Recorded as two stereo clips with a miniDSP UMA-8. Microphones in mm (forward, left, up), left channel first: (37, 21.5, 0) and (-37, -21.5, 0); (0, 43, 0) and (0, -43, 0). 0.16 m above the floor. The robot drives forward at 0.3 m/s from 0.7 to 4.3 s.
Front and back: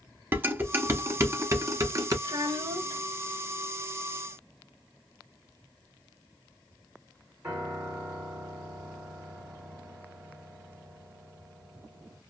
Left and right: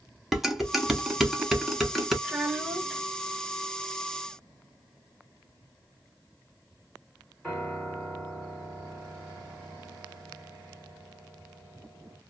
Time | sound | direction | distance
0.3 | dishes clattering | 170° right | 0.7 m
2.2 | a child speaking | 170° right | 1.1 m
7.4 | a piano | 165° left | 1.9 m